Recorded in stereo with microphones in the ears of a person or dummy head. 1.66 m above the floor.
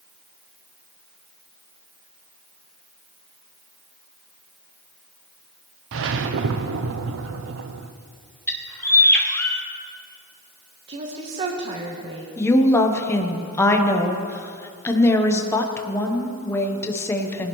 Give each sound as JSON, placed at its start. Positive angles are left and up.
{"t": 5.9, "sound": "a whoosh", "side_deg": -75, "distance_m": 0.7}
{"t": 8.5, "sound": "a bird", "side_deg": 10, "distance_m": 1.1}
{"t": 10.9, "sound": "a woman speaking", "side_deg": -30, "distance_m": 1.2}
{"t": 12.4, "sound": "a woman speaking", "side_deg": 15, "distance_m": 1.0}